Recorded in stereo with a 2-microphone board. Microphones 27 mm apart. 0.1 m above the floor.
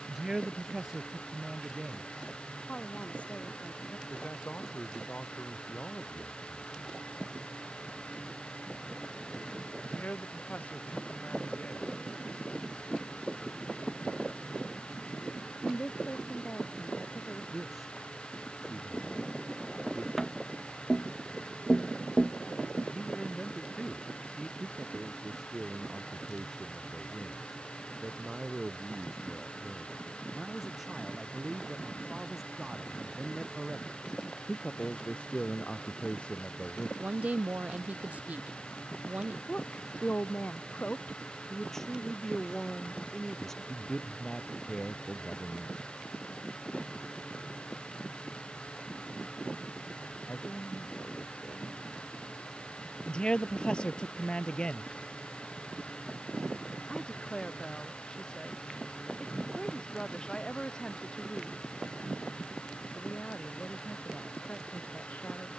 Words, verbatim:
And here the professor took command again. All I want to say is that... But that's Arthur, the doctor in theology. And here the professor took command again. In this first embarrassment, I took a... This, he went on, this. He had invented too. He picked up the skill and occupation of the winds, but neither of these were at home. When I was a child, I believed that my father's garden had been there forever. Pick up the skill and occupation of the winds. One day more and he could speak. One... Look, the old man croaked. He would truly be a worm if any of his... He did not care for government. And here the professor took command again. I declare, Belle, she said, it's the greatest rubbish I ever attempted to read. The reality of what he hinted at crept into that shallow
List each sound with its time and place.
0.1 s a man speaking: 10° right (ahead or behind); by 2.1 s 30° right (ahead or behind)
2.7 s a woman speaking: 55° left (ahead or behind)
4.1 s a man speaking: 75° left (ahead or behind)
9.8 s a man speaking: 75° left (ahead or behind)
15.6 s a woman speaking: 70° left (ahead or behind)
17.5 s a man speaking: 10° right (ahead or behind)
20.2 s tapping: 10° left (ahead or behind)
22.9 s a man speaking: 10° left (ahead or behind)
24.6 s a man speaking: 15° right (ahead or behind)
30.3 s a man speaking: 10° right (ahead or behind)
34.5 s a man speaking: 45° left (ahead or behind)
37.0 s a woman speaking: 65° right (ahead or behind)
39.5 s a woman speaking: 65° left (ahead or behind)
41.5 s a man speaking: 15° left (ahead or behind)
43.7 s a man speaking: 25° left (ahead or behind)
50.3 s a woman speaking: 80° left
53.1 s a man speaking: 40° left (ahead or behind)
56.9 s a woman speaking: 30° left (ahead or behind)
63.0 s a woman speaking: 85° left